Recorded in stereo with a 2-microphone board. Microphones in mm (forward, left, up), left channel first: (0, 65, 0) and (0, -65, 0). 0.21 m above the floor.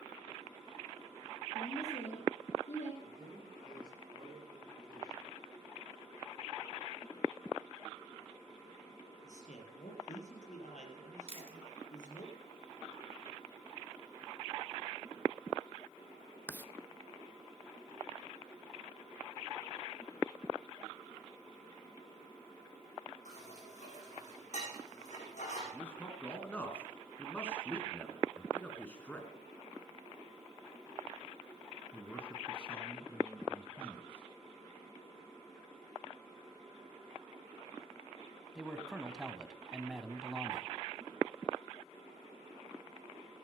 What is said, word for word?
Long enough. You must look at it and pick up his strength. He worships the sun and kindness. They were Colonel Talbot and Madame Delano.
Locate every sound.
1.5 s a woman speaking: 70° left (ahead or behind), 4.5 m; by 2.9 s 60° left (ahead or behind), 4 m
3.0 s a man speaking: 5° right (ahead or behind), 9 m
9.2 s a man speaking: 70° left (ahead or behind), 4.5 m
11.3 s chewing: 50° right (ahead or behind), 2.5 m
16.5 s writing: 15° left (ahead or behind), 0.6 m
23.2 s dishes clattering: 60° left (ahead or behind), 7.5 m
25.7 s a man speaking: 10° left (ahead or behind), 2.5 m
31.9 s a man speaking: 10° left (ahead or behind), 2.0 m
38.5 s a man speaking: 5° right (ahead or behind), 1.3 m